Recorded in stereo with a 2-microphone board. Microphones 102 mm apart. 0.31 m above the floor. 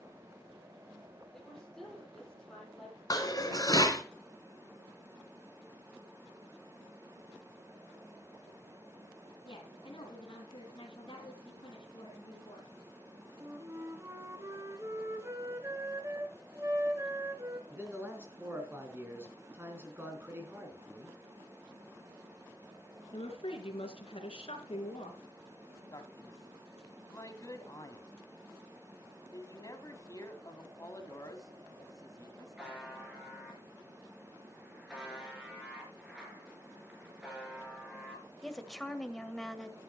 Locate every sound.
1.3 s a woman speaking: 5° left (ahead or behind), 8 m
3.1 s dishes clattering: 35° left (ahead or behind), 1.8 m
9.4 s a woman speaking: 50° left (ahead or behind), 3 m
13.4 s a flute: 30° right (ahead or behind), 1.7 m
17.7 s a man speaking: 20° right (ahead or behind), 4 m
23.1 s a woman speaking: 65° left (ahead or behind), 4 m
25.9 s a man speaking: 35° left (ahead or behind), 2 m
32.6 s a buzzer: 5° right (ahead or behind), 5 m
38.4 s a woman speaking: 5° left (ahead or behind), 1.5 m